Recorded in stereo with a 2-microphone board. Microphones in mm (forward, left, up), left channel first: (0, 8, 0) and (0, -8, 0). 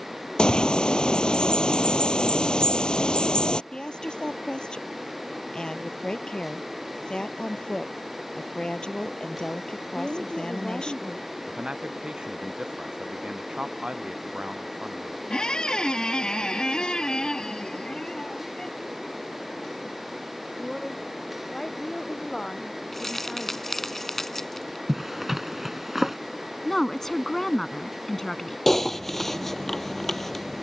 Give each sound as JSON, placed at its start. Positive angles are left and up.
{"t": 0.4, "sound": "a bird", "side_deg": 65}
{"t": 3.7, "sound": "a woman speaking", "side_deg": 70}
{"t": 9.9, "sound": "a woman speaking", "side_deg": -5}
{"t": 11.5, "sound": "a man speaking", "side_deg": -75}
{"t": 15.3, "sound": "a squeak", "side_deg": 60}
{"t": 20.6, "sound": "a woman speaking", "side_deg": 25}
{"t": 22.9, "sound": "keys jangling", "side_deg": 25}
{"t": 24.9, "sound": "a zipper", "side_deg": -20}
{"t": 26.6, "sound": "a woman speaking", "side_deg": 30}
{"t": 28.7, "sound": "typing on a keyboard", "side_deg": 10}